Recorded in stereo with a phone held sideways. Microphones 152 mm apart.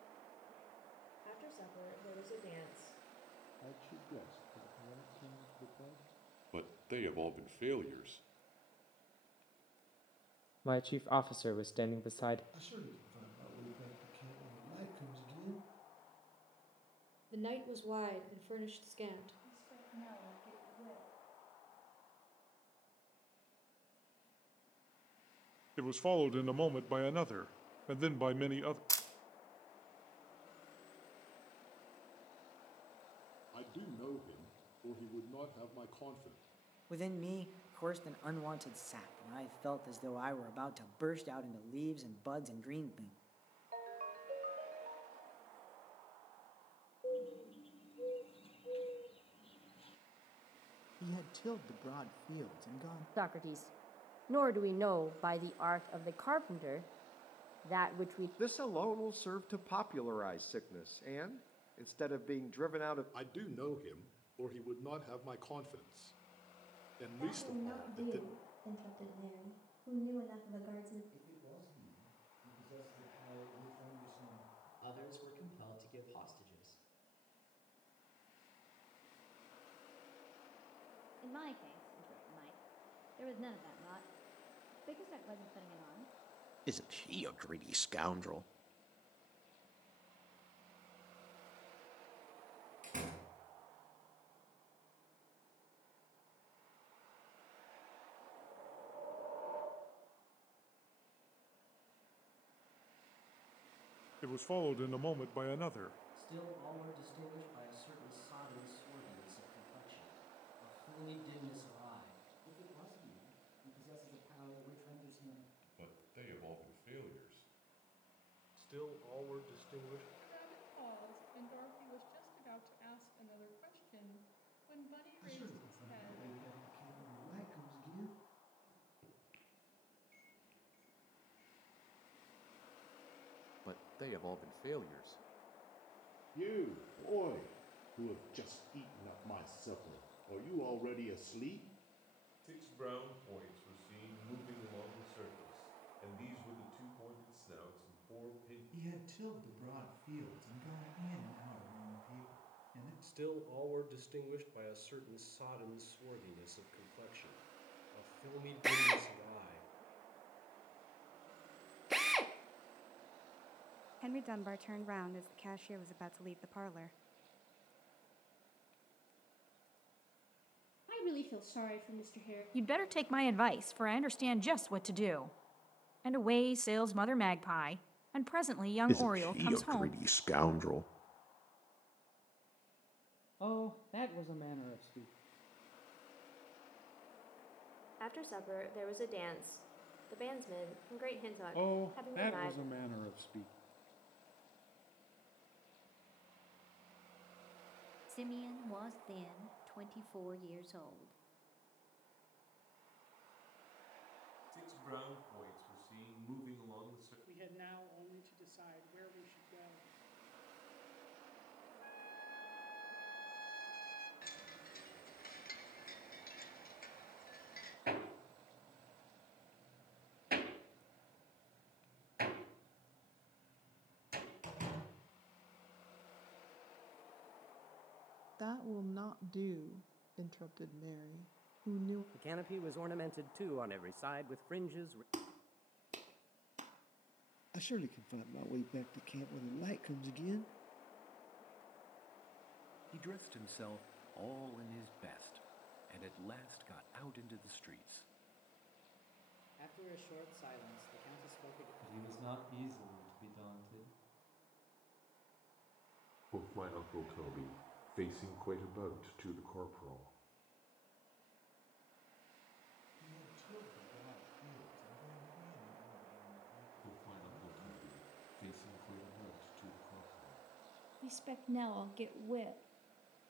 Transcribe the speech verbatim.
After supper, there was a dance. How'd she guess that one came to the club? But they have all been failures. My chief officer was standing beside. I sure didn't find my way back to camp when the light comes again. The night was wide and furnished scant. It was followed in a moment by another, and then by many others. I do know him, or he would not have my confidence. Within me coursed an unwanted sap, and I felt as though I were about to burst out into leaves and buds and green things. He had tilled the broad fields and gone. Socrates, nor do we know by the art of the carpenter that which we... This alone will serve to popularize sickness, and instead of being driven out of... I do know him, or he would not have my confidence. And least of all, that do, did... interrupted Mary, who knew enough of the guardsman. If it was he, he possessed the power only from your son. Others were compelled to give hostages. In my case, interrupted Mike, there was none of that lot. Bickerstaff wasn't putting it on. Isn't he a greedy scoundrel? It was followed in a moment by another. Still all were distinguished by a certain sodden swarthiness of complexion, a holy dimness of eye. If it was he, he possesses a power which renders him... But they have all been failures. Still all were distinguished. Babbitt paused, and Dorothy was just about to ask another question when Bunny raised his head. Light comes again. But they have all been failures. You, boy, who have just eaten up my supper, are you already asleep? Six brown points were seen moving along the surface, and these were the two pointed snouts and four pink... He had tilled the broad fields and gone in and out among the people, and it... Still all were distinguished by a certain sodden swarthiness of complexion, a filmy dimness of eye. Henry Dunbar turned round as the cashier was about to leave the parlor. I really feel sorry for Mister Hare. You'd better take my advice, for I understand just what to do. And away sails Mother Magpie, and presently young Isn't Oriole he comes a home. Greedy scoundrel. Oh, that was a manner of speaking. After supper, there was a dance. The bandsmen, from Great Hintock, oh, having that was a manner of speaking. Simeon was then twenty-four years old. Six brown points were seen moving along the surface. We had now only to decide where we should go. That will not do, interrupted Mary, who knew... The canopy was ornamented, too, on every side with fringes... I surely can find my way back to camp when the light comes again. He dressed himself all in his best, and at last got out into the streets. After a short silence, the Countess spoke again. But he was not easily to be daunted. Quoth my Uncle Toby, facing quite about to the corporal. Quoth my Uncle Toby, facing quite about to the corporal. We 'spect now I'll get whipped.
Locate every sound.
1.2 s a woman speaking: 65° left (ahead or behind), 3 m
3.6 s a man speaking: 40° left (ahead or behind), 1.6 m
6.5 s a man speaking: 55° right (ahead or behind), 1.5 m
10.7 s a man speaking: 30° left (ahead or behind), 0.5 m
12.5 s a man speaking: 40° right (ahead or behind), 5 m
17.3 s a woman speaking: 45° right (ahead or behind), 2.5 m
19.4 s a woman speaking: 5° left (ahead or behind), 5 m
25.8 s a man speaking: 5° right (ahead or behind), 0.7 m
28.9 s a camera shutter: 20° left (ahead or behind), 1.4 m
33.5 s a man speaking: 35° left (ahead or behind), 2 m
36.9 s a man speaking: centre (ahead or behind), 1.3 m
43.7 s a ringtone: 65° right (ahead or behind), 1.6 m
47.0 s a bird: 40° left (ahead or behind), 0.5 m
51.0 s a man speaking: 30° left (ahead or behind), 1.1 m
53.2 s a man speaking: 20° right (ahead or behind), 0.8 m
58.4 s a man speaking: 10° left (ahead or behind), 1.2 m
63.1 s a man speaking: 5° left (ahead or behind), 2.0 m
67.2 s a woman speaking: 20° right (ahead or behind), 5 m
71.1 s a man speaking: 80° right, 6 m
74.8 s a man speaking: 60° left (ahead or behind), 7.5 m
81.2 s a woman speaking: 10° right (ahead or behind), 1.6 m
86.7 s a man speaking: 5° right (ahead or behind), 0.7 m
92.8 s a door slam: 60° right (ahead or behind), 7 m
98.2 s a whoosh: 75° right (ahead or behind), 7.5 m
104.2 s a man speaking: 15° left (ahead or behind), 0.6 m
106.2 s a man speaking: 30° right (ahead or behind), 7.5 m
112.5 s a man speaking: 15° right (ahead or behind), 7.5 m
115.8 s a man speaking: 65° right (ahead or behind), 5.5 m
118.6 s a man speaking: 10° right (ahead or behind), 3 m
120.2 s a woman speaking: 80° left, 4 m
125.2 s a man speaking: 5° right (ahead or behind), 9 m
128.6 s a microwave: 70° right (ahead or behind), 5.5 m
133.7 s a man speaking: 25° left (ahead or behind), 0.9 m
136.3 s a man speaking: 65° left (ahead or behind), 2 m
142.4 s a man speaking: 5° right (ahead or behind), 4.5 m
148.7 s a man speaking: 70° right (ahead or behind), 6 m
153.0 s a man speaking: 80° right, 2.5 m
158.6 s a drill: centre (ahead or behind), 1.6 m
164.0 s a woman speaking: 5° right (ahead or behind), 0.6 m
170.9 s a woman speaking: 75° left (ahead or behind), 1.3 m
172.5 s a woman speaking: 5° left (ahead or behind), 0.7 m
178.9 s a man speaking: 15° left (ahead or behind), 0.5 m
183.4 s a man speaking: 45° left (ahead or behind), 1.1 m
188.0 s a woman speaking: 10° left (ahead or behind), 2.5 m
191.5 s a man speaking: 65° left (ahead or behind), 1.1 m
198.1 s a woman speaking: centre (ahead or behind), 1.7 m
204.5 s a man speaking: 25° right (ahead or behind), 6.5 m
207.3 s a man speaking: 70° right (ahead or behind), 2.5 m
211.8 s a trumpet: 80° left, 2 m
214.2 s a chime: 75° left (ahead or behind), 2.5 m
217.9 s hammering: 80° right, 2.5 m
224.4 s a door slam: 60° right (ahead or behind), 6.5 m
228.4 s a woman speaking: 25° right (ahead or behind), 0.8 m
232.1 s a man speaking: 15° right (ahead or behind), 0.6 m
235.1 s a clap: 50° right (ahead or behind), 2 m
237.5 s a man speaking: 60° left (ahead or behind), 0.7 m
242.9 s a man speaking: 10° left (ahead or behind), 1.0 m
249.6 s a man speaking: 60° left (ahead or behind), 3 m
251.8 s a man speaking: 45° right (ahead or behind), 5 m
256.3 s a man speaking: 10° right (ahead or behind), 2.5 m
263.0 s a man speaking: 45° right (ahead or behind), 4.5 m
266.8 s a man speaking: 40° left (ahead or behind), 6 m
271.0 s a woman speaking: 45° right (ahead or behind), 1.4 m